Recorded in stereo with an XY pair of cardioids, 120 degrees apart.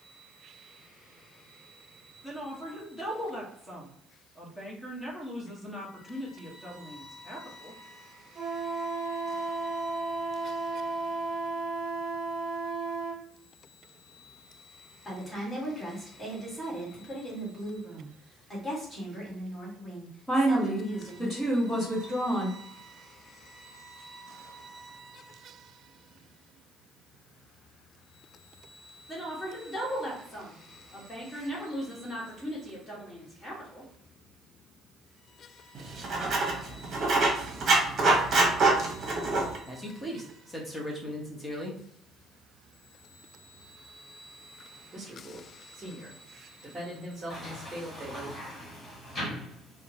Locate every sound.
2.2 s a woman speaking: 15° left, 1.1 m
8.3 s a flute: 50° right, 0.7 m
15.1 s a woman speaking: 15° left, 1.6 m
20.3 s a woman speaking: 15° left, 1.5 m
29.1 s a woman speaking: 20° left, 1.5 m
35.8 s writing: 40° right, 0.9 m
39.7 s a man speaking: 15° left, 1.0 m
44.9 s a man speaking: 15° right, 1.1 m
47.3 s a sliding door: 25° left, 1.7 m